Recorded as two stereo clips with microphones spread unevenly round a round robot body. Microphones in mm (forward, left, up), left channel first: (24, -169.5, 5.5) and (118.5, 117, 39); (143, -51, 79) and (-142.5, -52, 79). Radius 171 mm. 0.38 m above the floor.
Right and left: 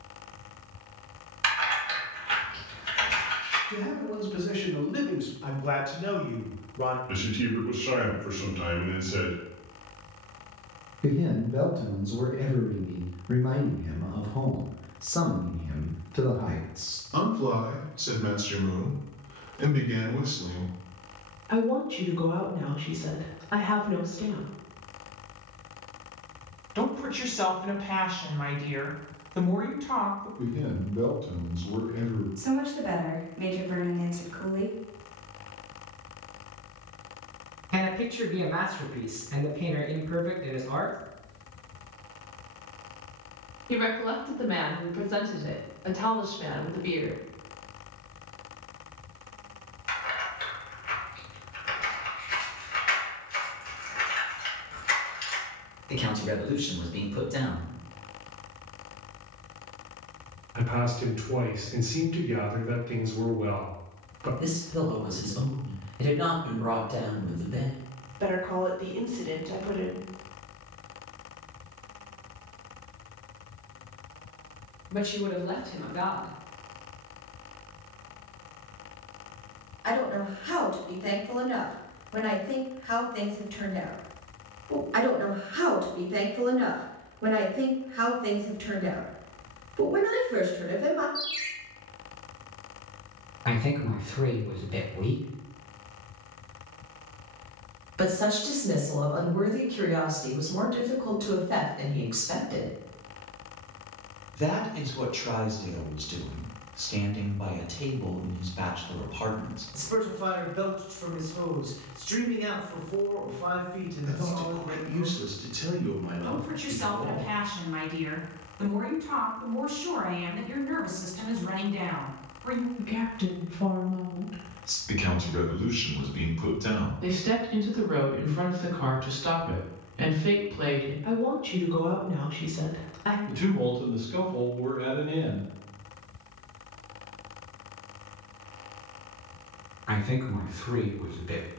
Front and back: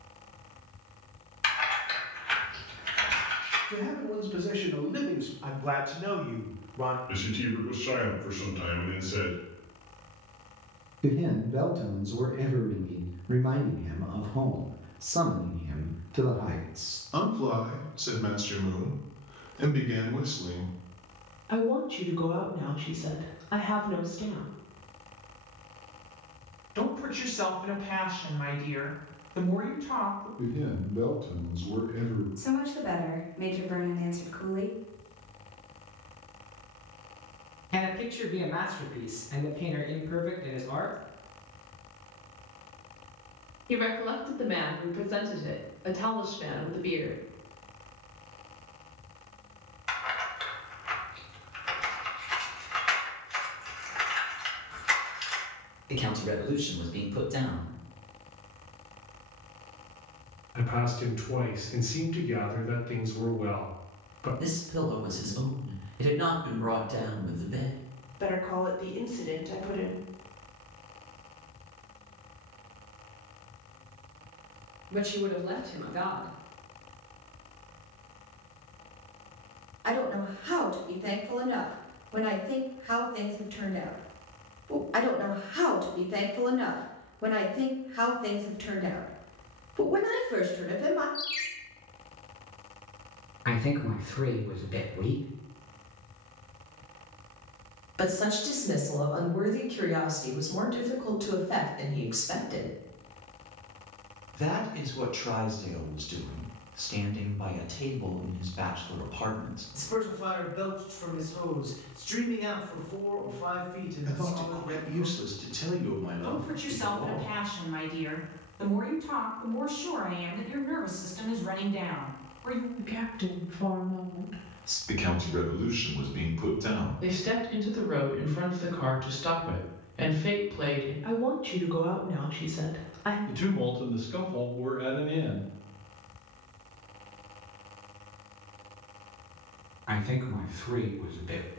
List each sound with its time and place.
1.4 s keys jangling: 50° left, 1.0 m; by 3.6 s 145° right, 1.1 m
3.7 s a man speaking: 100° right, 1.4 m
5.4 s a man speaking: 100° right, 1.0 m
7.1 s a man speaking: 45° left, 1.3 m
11.0 s a man speaking: 165° right, 0.8 m
17.1 s a man speaking: 100° left, 0.9 m
21.5 s a woman speaking: 55° right, 0.9 m
26.8 s a woman speaking: 50° right, 1.8 m
30.4 s a man speaking: 135° right, 1.3 m
32.4 s a woman speaking: 80° left, 1.2 m
37.7 s a man speaking: 65° left, 1.5 m
43.7 s a woman speaking: 60° right, 1.5 m
49.9 s keys jangling: 90° right, 0.8 m
55.9 s a man speaking: 140° right, 1.4 m
60.5 s a man speaking: 20° left, 0.9 m
64.4 s a woman speaking: 160° left, 1.3 m
68.2 s a woman speaking: 20° left, 1.1 m
74.9 s a woman speaking: 145° right, 1.2 m
79.8 s a woman speaking: 115° right, 1.8 m
84.9 s a woman speaking: 90° left, 1.0 m
91.2 s a ringtone: 5° right, 0.5 m
93.5 s a man speaking: 40° right, 1.6 m
98.0 s a woman speaking: 40° left, 1.4 m
104.3 s a man speaking: 55° right, 1.1 m
109.7 s a man speaking: 30° left, 1.2 m
114.1 s a man speaking: 85° left, 0.9 m
116.2 s a woman speaking: 70° left, 1.6 m
122.8 s a woman speaking: 35° right, 1.9 m
124.9 s a man speaking: 100° right, 1.4 m
127.0 s a woman speaking: 90° left, 1.1 m
131.0 s a woman speaking: 80° right, 1.0 m
133.3 s a man speaking: 20° left, 1.3 m
139.9 s a man speaking: 105° right, 2.0 m